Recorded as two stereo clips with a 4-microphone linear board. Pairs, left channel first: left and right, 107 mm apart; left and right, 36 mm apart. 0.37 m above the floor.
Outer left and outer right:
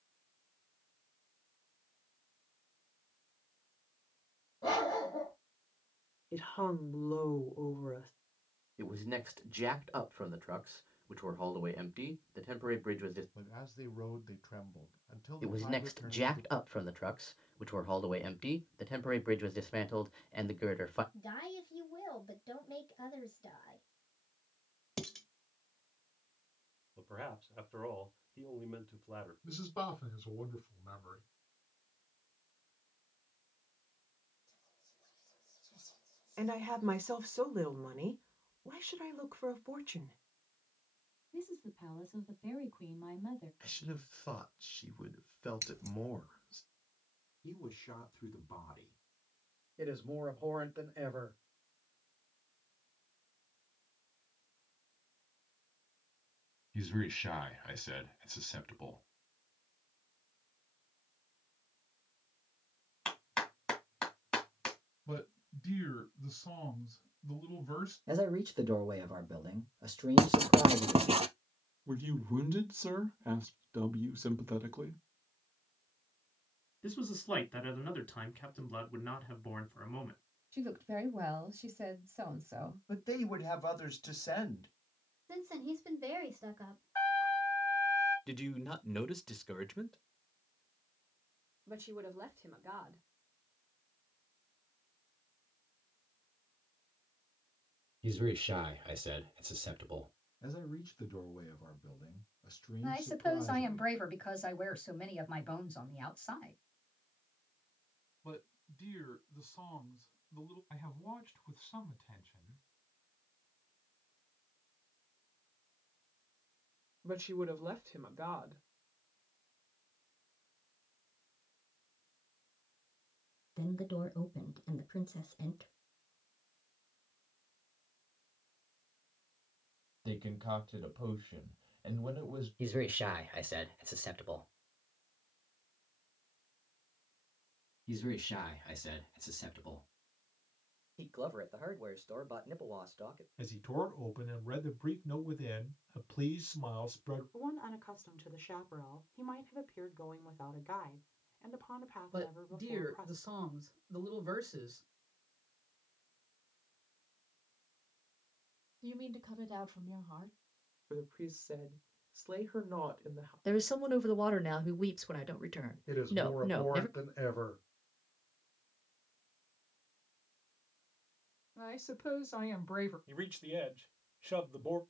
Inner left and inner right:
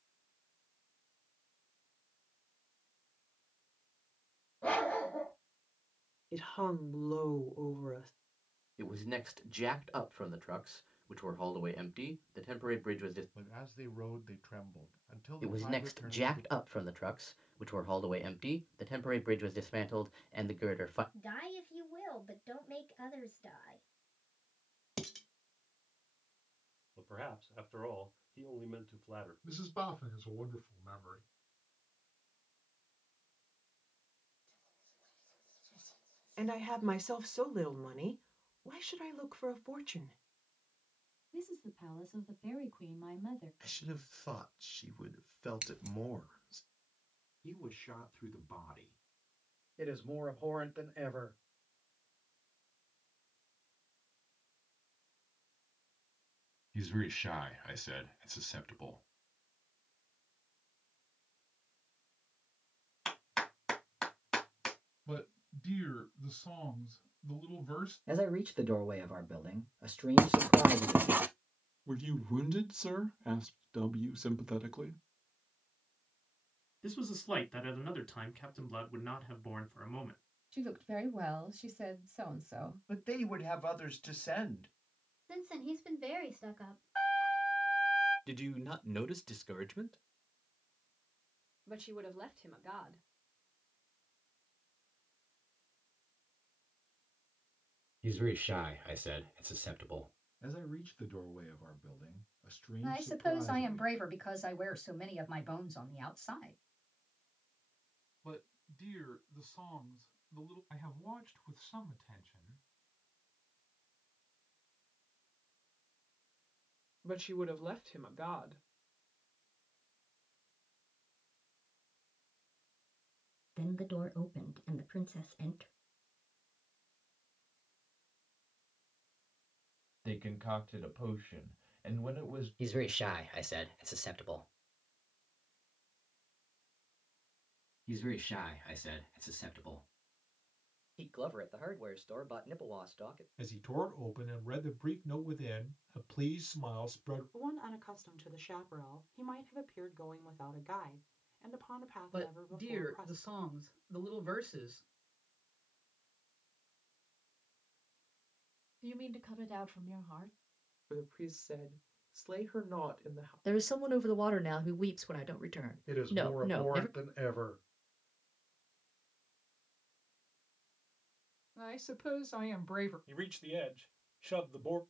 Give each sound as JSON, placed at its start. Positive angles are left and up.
{"t": 4.6, "sound": "a dog barking", "side_deg": 35, "distance_m": 3.0}
{"t": 6.3, "sound": "a woman speaking", "side_deg": 20, "distance_m": 0.9}
{"t": 8.8, "sound": "a man speaking", "side_deg": -20, "distance_m": 1.0}
{"t": 13.3, "sound": "a man speaking", "side_deg": 35, "distance_m": 1.0}
{"t": 15.4, "sound": "a man speaking", "side_deg": 5, "distance_m": 1.0}
{"t": 21.1, "sound": "a woman speaking", "side_deg": 45, "distance_m": 2.5}
{"t": 25.0, "sound": "dishes clattering", "side_deg": 5, "distance_m": 1.0}
{"t": 27.0, "sound": "a man speaking", "side_deg": 0, "distance_m": 1.3}
{"t": 29.4, "sound": "a man speaking", "side_deg": 25, "distance_m": 3.5}
{"t": 34.5, "sound": "whispering", "side_deg": 35, "distance_m": 1.5}
{"t": 36.4, "sound": "a woman speaking", "side_deg": -20, "distance_m": 1.0}
{"t": 41.3, "sound": "a woman speaking", "side_deg": 20, "distance_m": 2.0}
{"t": 43.6, "sound": "a man speaking", "side_deg": 10, "distance_m": 1.3}
{"t": 45.6, "sound": "scissors", "side_deg": -25, "distance_m": 0.9}
{"t": 47.4, "sound": "a man speaking", "side_deg": 35, "distance_m": 3.0}
{"t": 49.8, "sound": "a man speaking", "side_deg": -20, "distance_m": 1.5}
{"t": 56.7, "sound": "a man speaking", "side_deg": 10, "distance_m": 2.0}
{"t": 63.0, "sound": "a clap", "side_deg": 10, "distance_m": 2.5}
{"t": 65.1, "sound": "a man speaking", "side_deg": 30, "distance_m": 3.5}
{"t": 68.1, "sound": "a man speaking", "side_deg": -30, "distance_m": 0.9}
{"t": 70.2, "sound": "writing", "side_deg": -70, "distance_m": 0.6}
{"t": 71.9, "sound": "a man speaking", "side_deg": -20, "distance_m": 1.0}
{"t": 76.8, "sound": "a man speaking", "side_deg": 15, "distance_m": 3.5}
{"t": 80.5, "sound": "a woman speaking", "side_deg": -20, "distance_m": 1.6}
{"t": 82.9, "sound": "a man speaking", "side_deg": 35, "distance_m": 1.9}
{"t": 85.3, "sound": "a woman speaking", "side_deg": -25, "distance_m": 1.5}
{"t": 87.0, "sound": "a trumpet", "side_deg": 25, "distance_m": 3.0}
{"t": 88.3, "sound": "a man speaking", "side_deg": 5, "distance_m": 0.8}
{"t": 91.7, "sound": "a woman speaking", "side_deg": -25, "distance_m": 1.4}
{"t": 98.0, "sound": "a man speaking", "side_deg": -50, "distance_m": 1.5}
{"t": 100.4, "sound": "a man speaking", "side_deg": 40, "distance_m": 2.5}
{"t": 102.8, "sound": "a woman speaking", "side_deg": 10, "distance_m": 2.5}
{"t": 108.2, "sound": "a man speaking", "side_deg": 25, "distance_m": 2.5}
{"t": 110.7, "sound": "a man speaking", "side_deg": 20, "distance_m": 3.5}
{"t": 117.0, "sound": "a woman speaking", "side_deg": -25, "distance_m": 1.0}
{"t": 123.6, "sound": "a woman speaking", "side_deg": 40, "distance_m": 1.3}
{"t": 130.1, "sound": "a man speaking", "side_deg": -50, "distance_m": 1.9}
{"t": 132.6, "sound": "a man speaking", "side_deg": -20, "distance_m": 1.2}
{"t": 137.9, "sound": "a man speaking", "side_deg": 35, "distance_m": 3.0}
{"t": 141.0, "sound": "a man speaking", "side_deg": -30, "distance_m": 1.0}
{"t": 143.4, "sound": "a man speaking", "side_deg": 20, "distance_m": 2.5}
{"t": 147.3, "sound": "a woman speaking", "side_deg": 15, "distance_m": 1.2}
{"t": 152.1, "sound": "a man speaking", "side_deg": -35, "distance_m": 1.4}
{"t": 158.8, "sound": "a woman speaking", "side_deg": -40, "distance_m": 1.8}
{"t": 160.9, "sound": "a woman speaking", "side_deg": -20, "distance_m": 1.1}
{"t": 163.4, "sound": "a woman speaking", "side_deg": 0, "distance_m": 0.9}
{"t": 165.9, "sound": "a man speaking", "side_deg": 25, "distance_m": 1.4}
{"t": 171.6, "sound": "a woman speaking", "side_deg": 25, "distance_m": 1.3}
{"t": 173.1, "sound": "a man speaking", "side_deg": -15, "distance_m": 1.1}